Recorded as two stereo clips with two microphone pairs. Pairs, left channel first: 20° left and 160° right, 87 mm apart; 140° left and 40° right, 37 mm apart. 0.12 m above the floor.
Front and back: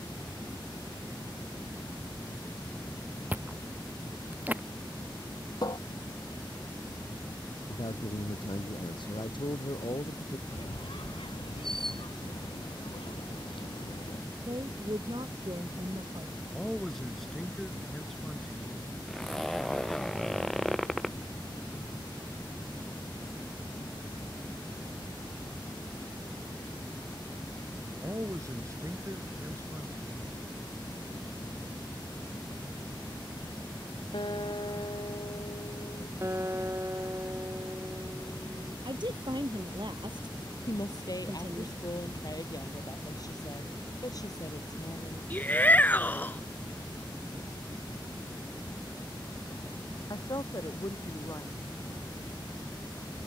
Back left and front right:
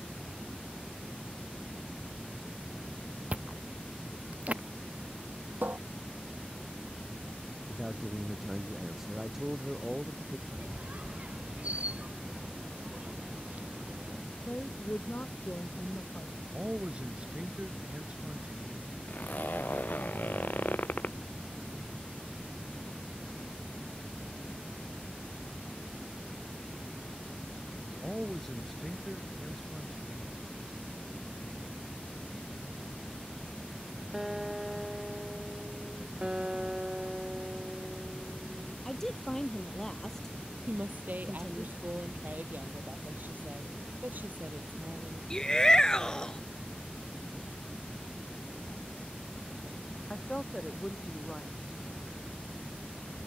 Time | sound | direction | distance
3.3 | chewing | 90° right | ?
5.6 | a cupboard door | 15° right | ?
7.7 | a man speaking | 40° left | ?
10.5 | a squeak | 10° left | ?
14.5 | a woman speaking | 175° right | ?
16.5 | a man speaking | 65° right | ?
19.1 | a zipper | 110° left | ?
28.0 | a man speaking | 135° right | ?
34.1 | a guitar | 40° left | ?
36.2 | a guitar | 100° right | ?
38.9 | a woman speaking | 140° right | ?
40.7 | a woman speaking | 15° right | ?
45.3 | a shout | 80° left | ?
50.1 | a woman speaking | 65° left | ?